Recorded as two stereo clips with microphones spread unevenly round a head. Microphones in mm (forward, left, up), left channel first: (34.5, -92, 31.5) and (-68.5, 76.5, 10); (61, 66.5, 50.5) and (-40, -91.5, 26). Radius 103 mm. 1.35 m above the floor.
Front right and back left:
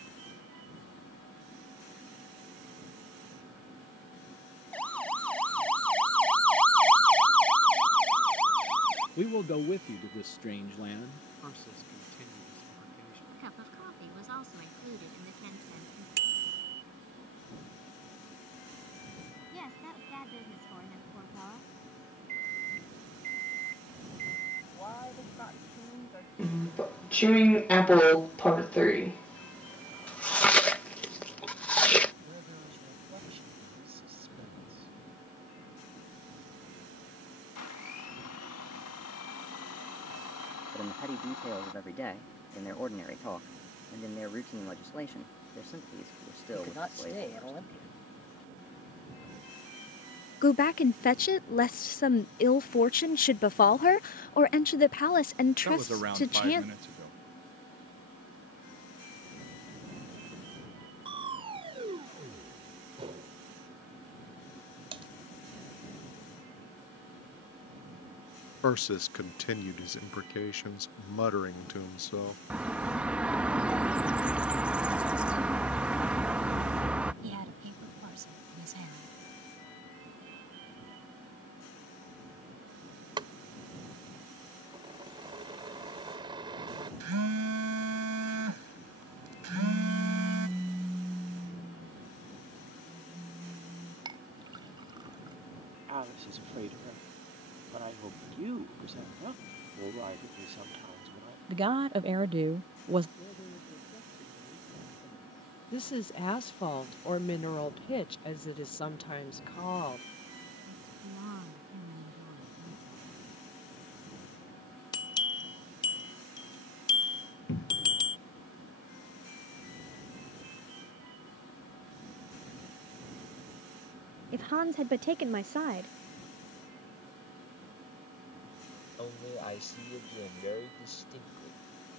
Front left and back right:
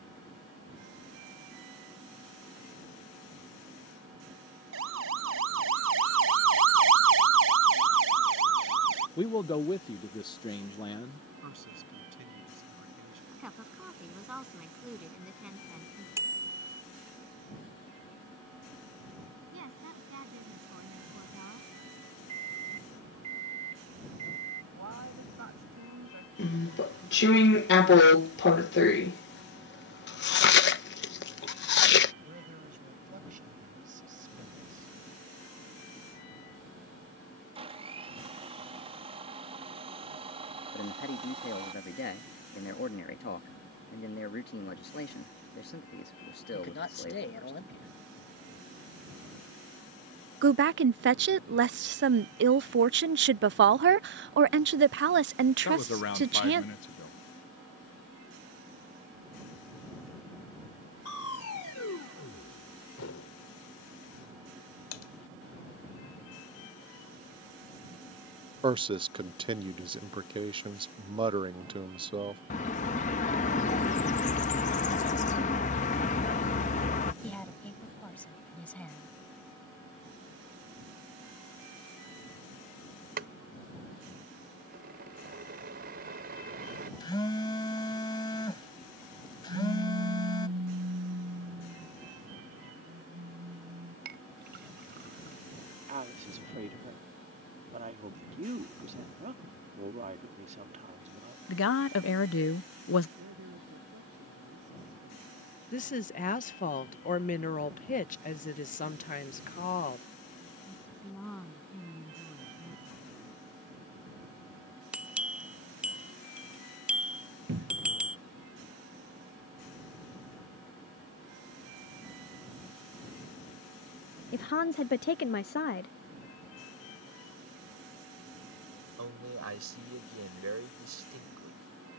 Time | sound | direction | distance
4.7 | a siren | 140° right | ?
9.2 | a man speaking | 10° right | ?
11.4 | a man speaking | 140° right | ?
13.3 | a woman speaking | 150° left | ?
16.2 | a bicycle bell | 160° left | ?
19.5 | a woman speaking | 145° right | ?
22.3 | a microwave | 175° left | ?
24.7 | a woman speaking | 135° right | ?
26.4 | chewing | 25° left | ?
32.2 | a man speaking | 175° right | ?
37.5 | a blender | 60° right | ?
40.7 | a man speaking | 20° left | ?
46.5 | a man speaking | 25° left | ?
50.4 | a woman speaking | 110° right | ?
55.6 | a man speaking | 85° left | ?
61.0 | crushing | 55° left | ?
64.9 | typing on a keyboard | 55° left | ?
68.6 | a man speaking | 65° right | ?
72.5 | a bird | 30° left | ?
77.2 | a woman speaking | 140° left | ?
83.2 | boiling | 170° right | ?
87.0 | a phone buzzing | 125° left | ?
89.5 | a pop | 145° right | ?
94.0 | a clink | 170° right | ?
95.9 | a woman speaking | straight behind | ?
101.5 | a woman speaking | 60° left | ?
103.2 | a man speaking | 130° right | ?
105.7 | a woman speaking | 10° left | ?
110.7 | a woman speaking | 140° left | ?
114.9 | a bell | 30° right | ?
117.5 | a cupboard door | 90° right | ?
124.3 | a woman speaking | 90° left | ?
129.0 | a man speaking | 120° right | ?